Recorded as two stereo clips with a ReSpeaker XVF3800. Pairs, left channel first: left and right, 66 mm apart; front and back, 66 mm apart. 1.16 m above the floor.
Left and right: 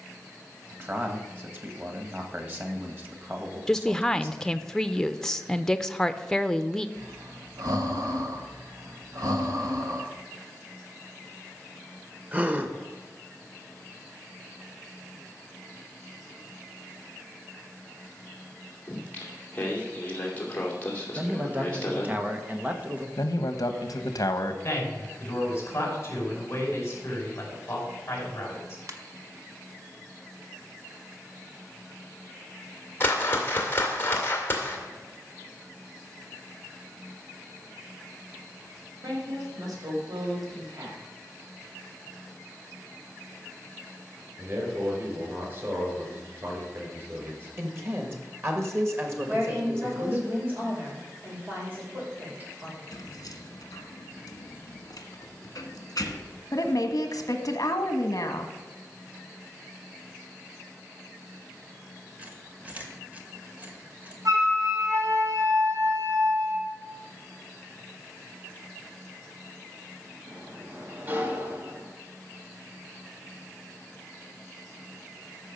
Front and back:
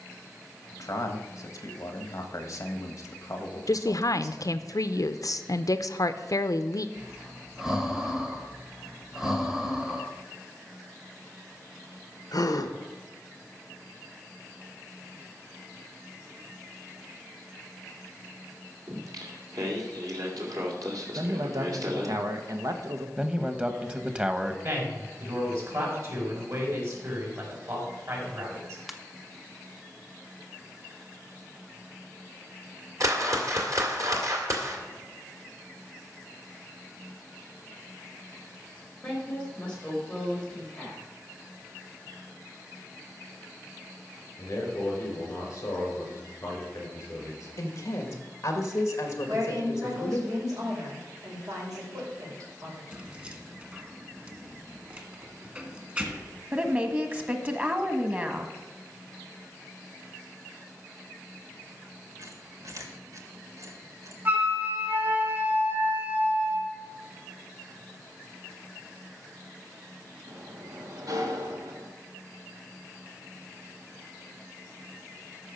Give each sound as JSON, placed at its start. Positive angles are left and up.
{"t": 0.7, "sound": "a man speaking", "azimuth_deg": -35, "distance_m": 1.9}
{"t": 3.7, "sound": "a woman speaking", "azimuth_deg": 10, "distance_m": 0.6}
{"t": 7.0, "sound": "breathing", "azimuth_deg": -100, "distance_m": 2.0}
{"t": 12.3, "sound": "a gasp", "azimuth_deg": -25, "distance_m": 1.0}
{"t": 18.9, "sound": "singing", "azimuth_deg": 155, "distance_m": 2.5}
{"t": 21.1, "sound": "a man speaking", "azimuth_deg": -155, "distance_m": 1.3}
{"t": 23.2, "sound": "a man speaking", "azimuth_deg": 110, "distance_m": 1.1}
{"t": 24.6, "sound": "a man speaking", "azimuth_deg": 140, "distance_m": 5.0}
{"t": 28.9, "sound": "a ringtone", "azimuth_deg": -90, "distance_m": 1.1}
{"t": 33.0, "sound": "a whoosh", "azimuth_deg": 145, "distance_m": 2.0}
{"t": 39.0, "sound": "a woman speaking", "azimuth_deg": -75, "distance_m": 4.5}
{"t": 44.4, "sound": "a man speaking", "azimuth_deg": -40, "distance_m": 5.5}
{"t": 47.6, "sound": "a woman speaking", "azimuth_deg": -40, "distance_m": 1.9}
{"t": 49.3, "sound": "a woman speaking", "azimuth_deg": -150, "distance_m": 5.0}
{"t": 52.9, "sound": "keys jangling", "azimuth_deg": 115, "distance_m": 1.5}
{"t": 56.5, "sound": "a woman speaking", "azimuth_deg": 120, "distance_m": 1.5}
{"t": 62.2, "sound": "a squeak", "azimuth_deg": -155, "distance_m": 1.6}
{"t": 64.2, "sound": "a flute", "azimuth_deg": -120, "distance_m": 1.6}
{"t": 70.3, "sound": "a sliding door", "azimuth_deg": -150, "distance_m": 1.6}